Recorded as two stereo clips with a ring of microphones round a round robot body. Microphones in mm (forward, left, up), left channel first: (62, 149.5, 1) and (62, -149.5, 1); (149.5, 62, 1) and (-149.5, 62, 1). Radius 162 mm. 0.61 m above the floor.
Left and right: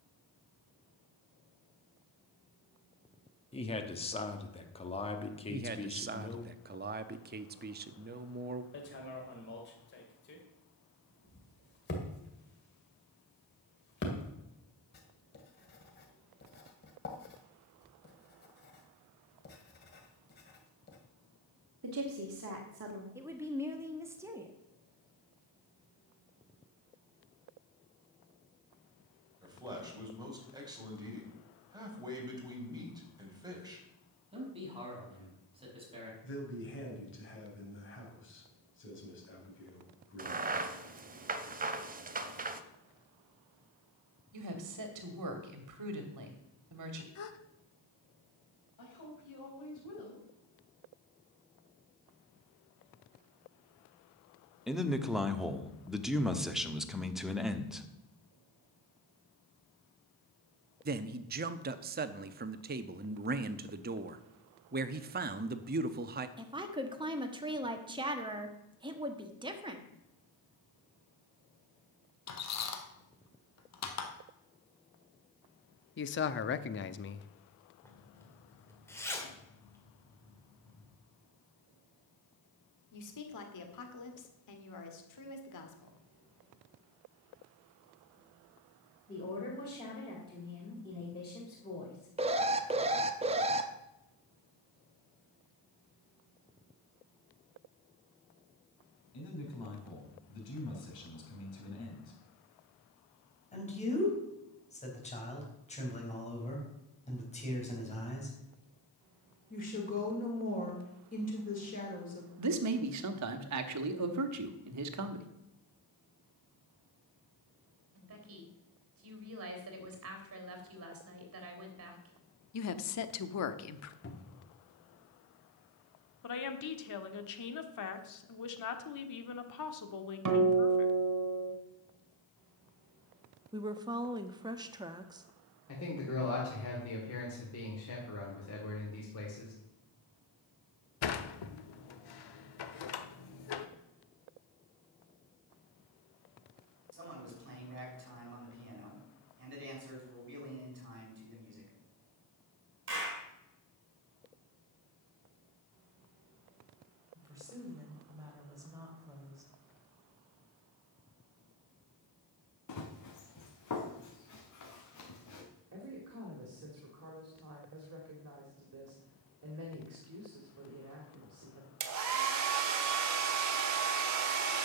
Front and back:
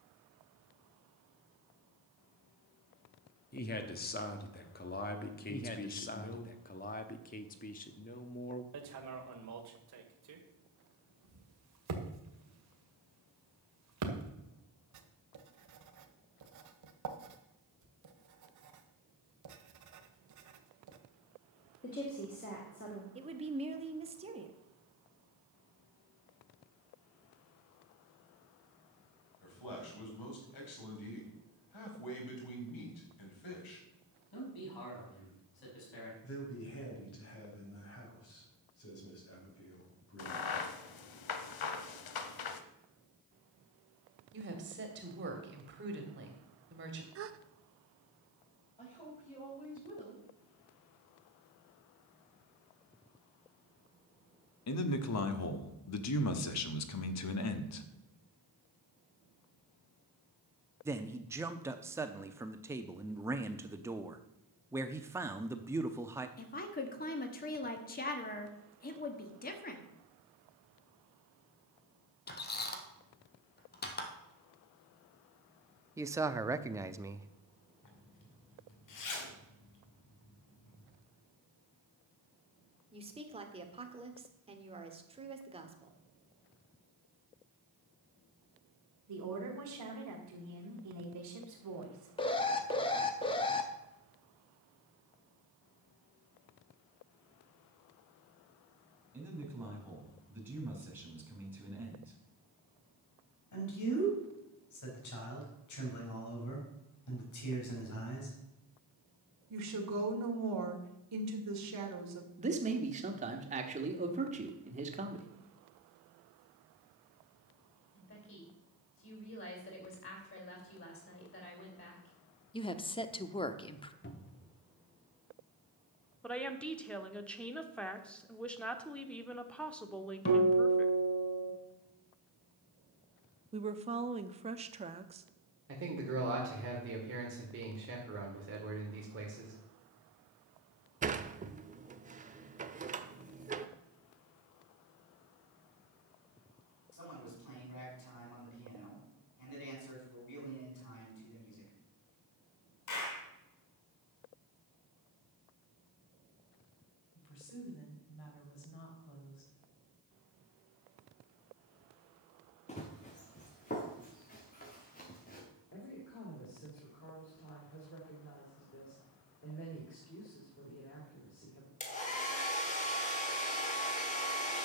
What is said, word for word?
He had decided that Calliope Catesby should know that Calliope Catesby should know more. The timer on mulch, take two. The gypsy sat suddenly. It would be merely mysterious. Her flesh was most excellent indeed, halfway between meat and fish. Don't be hard on him, said Miss Barrett. They'll be handy to have in the house, says Miss Abigail Green. You have set to work imprudently, the merchant. I hope you always will. In the Nikolai Hall, the Duma session was coming to an end. Then he jumped up suddenly from the table and ran to the door, where he found the beautiful high... If I could climb a tree like Chatterer, it would be different. You saw her recognize me. You speak like the apocalypse, and you are as true as the gospel. The order was shouted up to him in a bishop's voice. In the Nikolai Hall, the Duma session was coming to an end. And you? Said the child, trembling all over, and with tears in his eyes. You shall go no more into the shadows of... This may be sometimes actually a virtue in his comedy. Becky, do you realize that it was after I left you last night that I went back? You have set to work in... But I am detailing a chain of facts and wish not to leave even a possible link imperfect. We were following fresh tracks. I think the girl ought to have the appearance of being chaperoned with Edward in these places. Someone was playing ragtime on the piano, and the dancers were wheeling in time to the music. For Susan, the matter was not closed. Every economist since Ricardo's time has recognized this, and many excuses for the inaccuracy of it.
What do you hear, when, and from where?
3.5 s a man speaking: 35° left, 1.4 m
5.5 s a man speaking: 50° right, 0.8 m
8.7 s hammering: 150° left, 1.9 m
14.9 s writing: 155° left, 1.5 m
21.8 s a woman speaking: 60° right, 1.8 m
23.1 s a woman speaking: 155° right, 1.0 m
29.4 s a man speaking: 15° right, 4 m
34.3 s a man speaking: 20° right, 5.5 m
36.2 s a man speaking: 40° left, 4.5 m
40.2 s a crack: 25° right, 1.0 m
44.3 s a woman speaking: 120° right, 1.5 m
47.1 s a gasp: 135° left, 0.7 m
48.8 s a woman speaking: 70° left, 4.5 m
54.7 s a man speaking: straight ahead, 1.2 m
60.9 s a man speaking: 105° right, 0.6 m
66.4 s a woman speaking: 30° right, 1.3 m
72.3 s a squeak: 55° left, 1.7 m
76.0 s a man speaking: 105° left, 0.6 m
77.8 s a zipper: 10° left, 2.5 m
82.9 s a woman speaking: 110° left, 2 m
89.1 s a woman speaking: 160° left, 2.5 m
92.2 s an alarm: 50° right, 0.9 m
99.1 s a man speaking: 95° left, 5 m
103.5 s a man speaking: 25° left, 4.5 m
109.5 s a woman speaking: 155° left, 2 m
112.4 s a man speaking: 115° right, 1.2 m
118.0 s a woman speaking: 50° right, 3.5 m
122.5 s a woman speaking: 70° left, 0.9 m
124.0 s a cupboard door: 45° left, 1.4 m
126.2 s a woman speaking: 85° left, 1.4 m
130.2 s a guitar: 60° right, 2.5 m
133.5 s a woman speaking: 145° right, 0.6 m
135.7 s a man speaking: 135° left, 2 m
141.0 s a sliding door: 115° left, 0.8 m
146.9 s a man speaking: 40° right, 6.5 m
152.9 s a clap: 40° right, 5 m
157.2 s a woman speaking: 10° right, 3.5 m
162.7 s running footsteps: 70° left, 2 m; by 165.4 s 60° left, 3.5 m
165.7 s a woman speaking: 55° right, 2.5 m
171.8 s a hair dryer: 65° right, 1.2 m